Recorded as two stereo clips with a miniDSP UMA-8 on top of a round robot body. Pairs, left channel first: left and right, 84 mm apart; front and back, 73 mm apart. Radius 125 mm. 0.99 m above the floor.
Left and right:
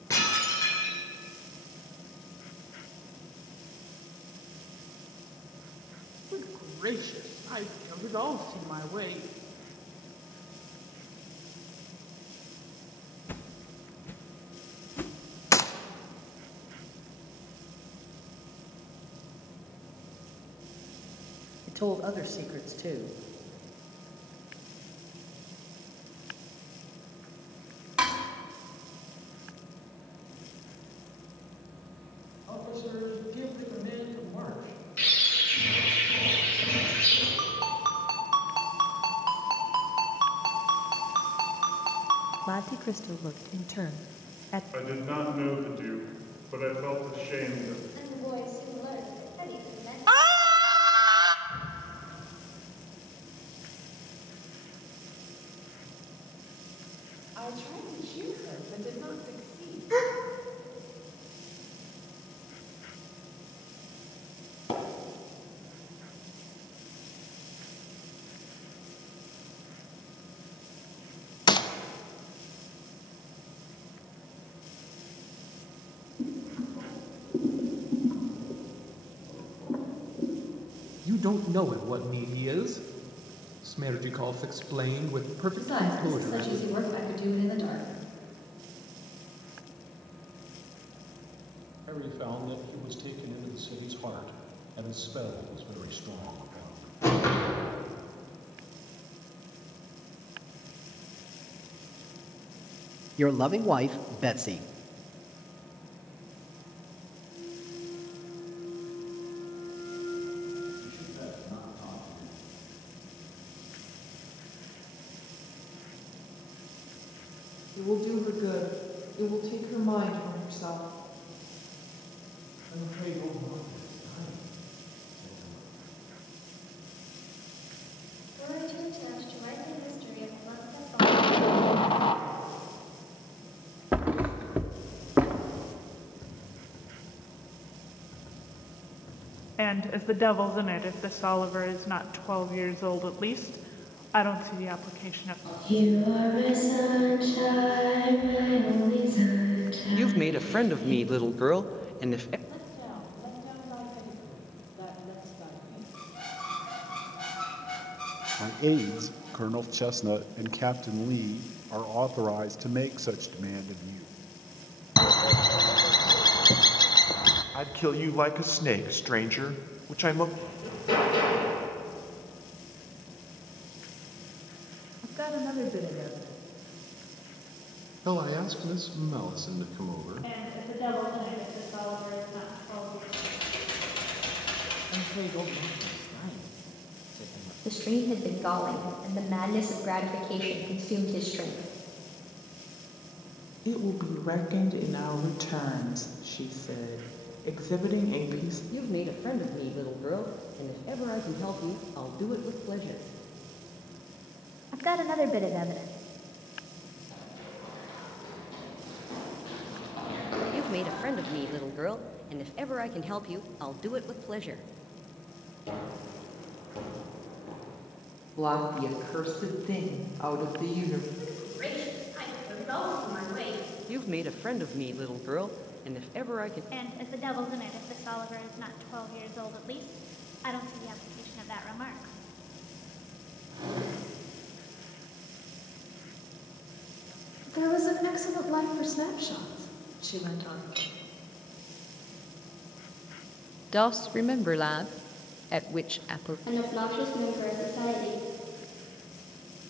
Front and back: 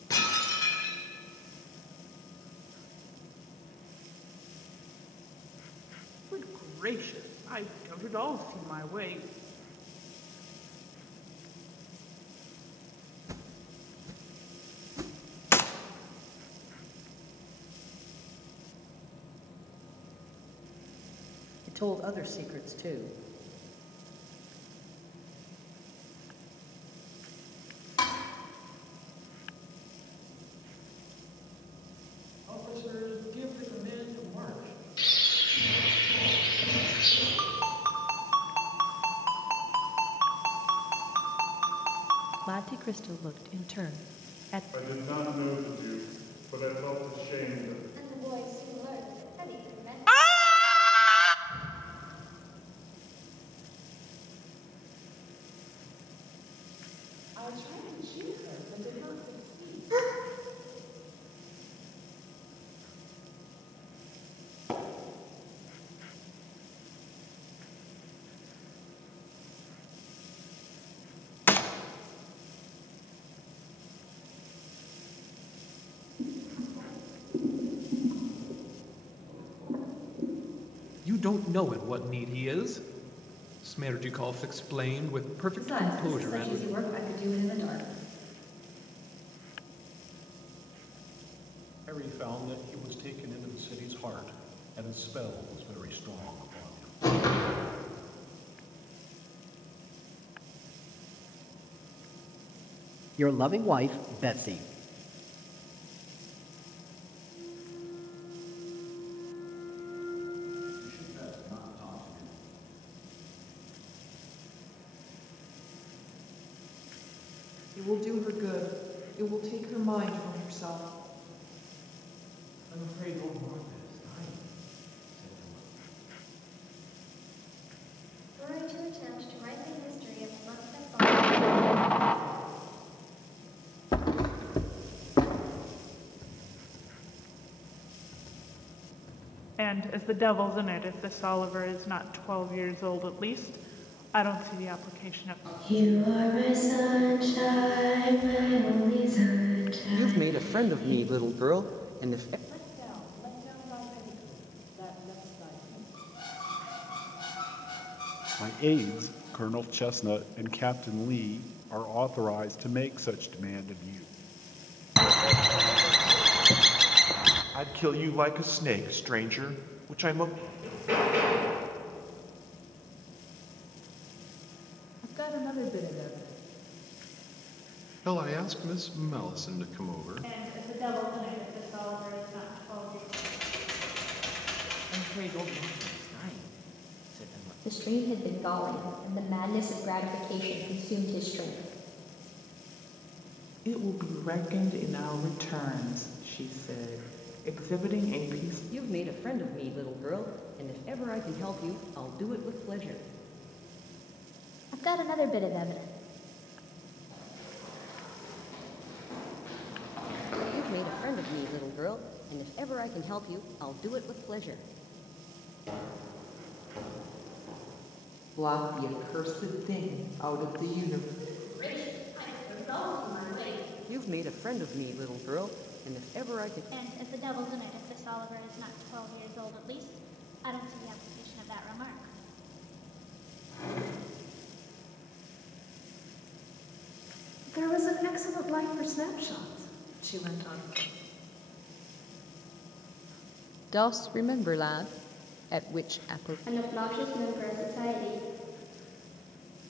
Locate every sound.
0.1 s dishes clattering: 40° left, 3 m
6.3 s a woman speaking: 125° right, 1.2 m
13.3 s a whoosh: 150° left, 0.7 m
15.5 s a gunshot: 50° left, 0.6 m
21.7 s a man speaking: 140° right, 1.4 m
28.0 s dishes clattering: 10° right, 2 m
32.5 s a man speaking: 140° left, 5.5 m
35.0 s a bird: 20° left, 5.5 m
37.4 s a ringtone: 130° right, 0.9 m
42.5 s a woman speaking: 70° left, 0.7 m
44.7 s a man speaking: 5° right, 4.5 m
48.0 s a woman speaking: 130° left, 5.5 m
50.1 s a scream: 80° right, 0.9 m
51.5 s a thud: 20° right, 0.8 m
57.4 s a woman speaking: 175° right, 3 m
59.9 s a gasp: straight behind, 3.5 m
64.7 s a splash: 105° left, 2 m
71.5 s a gunshot: 60° left, 0.6 m
76.2 s boiling: 165° left, 2 m
81.0 s a man speaking: 90° right, 1.0 m
85.6 s a woman speaking: 60° left, 4 m
91.9 s a man speaking: 120° right, 1.6 m
97.0 s a whoosh: 35° left, 3.5 m
103.2 s a man speaking: 155° right, 0.7 m
107.3 s a flute: 65° left, 7 m
110.8 s a man speaking: 85° left, 7 m
117.8 s a woman speaking: 95° left, 1.8 m
122.7 s a man speaking: 80° left, 5.5 m
128.4 s a woman speaking: 105° left, 4.5 m
131.0 s an explosion: 75° left, 0.7 m
133.9 s a thud: 20° right, 0.7 m
136.2 s tapping: 40° left, 3 m
139.6 s a woman speaking: 45° left, 0.8 m
145.4 s singing: 90° left, 5 m
149.9 s a woman speaking: straight behind, 0.8 m
152.5 s a woman speaking: 55° left, 3.5 m
155.9 s a squeak: 10° left, 1.8 m
158.4 s a man speaking: 50° right, 0.6 m
165.0 s a bird: 95° left, 0.7 m
167.5 s a man speaking: 135° left, 1.0 m
170.4 s hammering: 115° left, 7.5 m
175.0 s a woman speaking: 30° right, 1.1 m
178.1 s a man speaking: 95° right, 1.0 m
180.2 s a woman speaking: 105° left, 3 m
183.1 s typing on a keyboard: 85° left, 3.5 m
184.9 s a man speaking: 85° left, 1.6 m
187.7 s a woman speaking: 10° left, 1.7 m
193.7 s a woman speaking: 60° left, 1.7 m
198.7 s a woman speaking: 75° left, 1.3 m
204.7 s a woman speaking: 30° right, 1.0 m
207.1 s running footsteps: 45° left, 6.5 m; by 211.5 s 80° left, 5 m
210.5 s a woman speaking: 10° right, 0.9 m
215.7 s a gunshot: 95° left, 5 m
218.4 s a woman speaking: 20° left, 2 m
221.2 s a woman speaking: 10° left, 6 m
223.9 s a woman speaking: 160° right, 0.9 m
226.7 s a woman speaking: 155° left, 1.6 m
233.5 s a drawer: 45° right, 1.6 m
237.5 s a woman speaking: 55° left, 3 m
240.7 s a clink: 70° right, 0.9 m
243.7 s a woman speaking: 15° left, 0.6 m
246.5 s a woman speaking: 60° left, 2.5 m